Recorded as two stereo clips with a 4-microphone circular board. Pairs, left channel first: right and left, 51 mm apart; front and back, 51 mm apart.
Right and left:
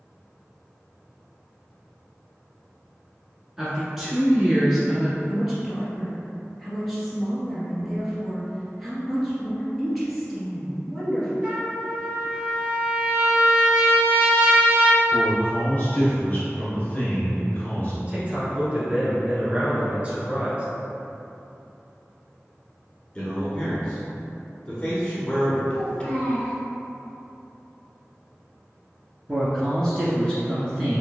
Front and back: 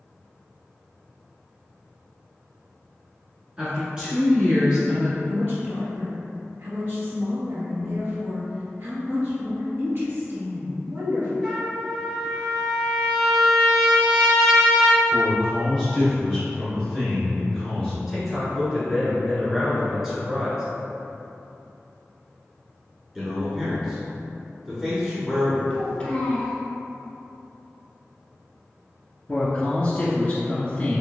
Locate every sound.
3.6 s a woman speaking: 155° left, 1.5 m
5.3 s a woman speaking: straight behind, 1.7 m
11.4 s a trumpet: 120° left, 1.9 m
15.1 s a man speaking: 110° right, 1.5 m
18.1 s a man speaking: 105° left, 1.7 m
23.1 s a man speaking: 110° right, 1.2 m
25.7 s a child speaking: 45° right, 0.9 m
29.3 s a man speaking: 30° right, 1.5 m